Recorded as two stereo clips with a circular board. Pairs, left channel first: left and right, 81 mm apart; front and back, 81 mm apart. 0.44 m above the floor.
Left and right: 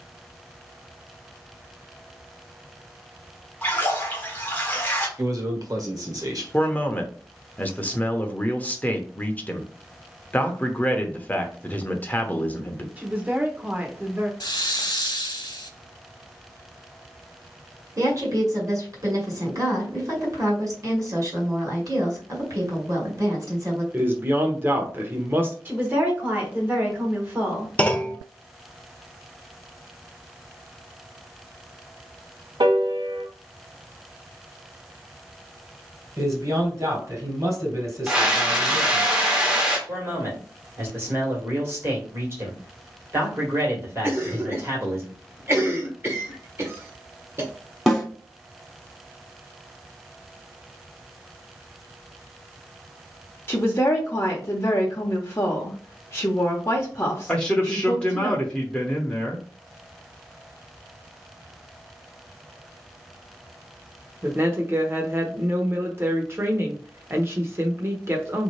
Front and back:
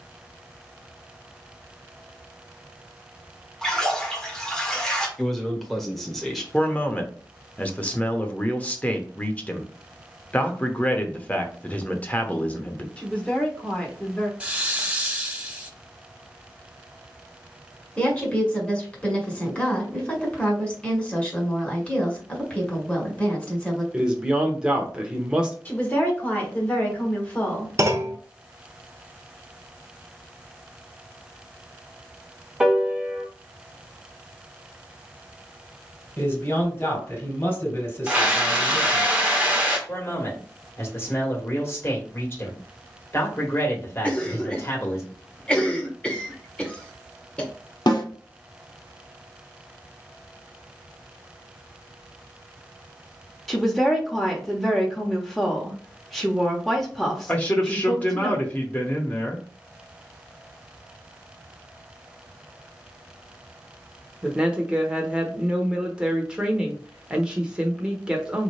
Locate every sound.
3.6 s a splash: 75° left, 1.1 m
5.2 s a man speaking: 85° right, 1.4 m
6.5 s a man speaking: 50° left, 0.8 m
13.0 s a woman speaking: 55° right, 1.1 m
14.4 s a hiss: 110° left, 0.8 m
18.0 s a woman speaking: 70° right, 2 m
23.9 s a man speaking: 115° right, 1.0 m
25.6 s a woman speaking: 45° right, 1.4 m
27.8 s a clunk: 155° left, 0.6 m
32.6 s a piano: 100° right, 0.8 m
36.2 s a man speaking: 50° right, 2.5 m
38.1 s a scream: 150° right, 1.5 m
39.9 s a man speaking: 45° right, 2 m
44.0 s a cough: 65° right, 1.4 m
47.9 s a snare drum: 5° left, 1.5 m
53.5 s a woman speaking: 95° left, 0.9 m
57.3 s a man speaking: 30° left, 0.8 m
64.2 s a woman speaking: 115° right, 0.9 m